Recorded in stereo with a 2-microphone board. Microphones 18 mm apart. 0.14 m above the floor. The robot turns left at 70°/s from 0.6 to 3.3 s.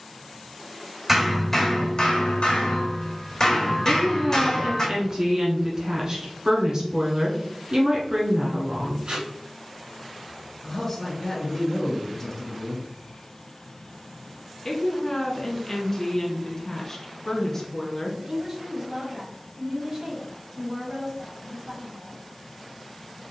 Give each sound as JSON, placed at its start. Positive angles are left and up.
{"t": 1.1, "sound": "hammering", "azimuth_deg": -170, "distance_m": 1.7}
{"t": 3.9, "sound": "a woman speaking", "side_deg": -40, "distance_m": 1.2}
{"t": 9.1, "sound": "tape being pulled", "side_deg": -70, "distance_m": 2.0}
{"t": 10.6, "sound": "a man speaking", "side_deg": 5, "distance_m": 1.5}
{"t": 14.7, "sound": "a woman speaking", "side_deg": 20, "distance_m": 1.2}
{"t": 18.2, "sound": "a woman speaking", "side_deg": -40, "distance_m": 2.0}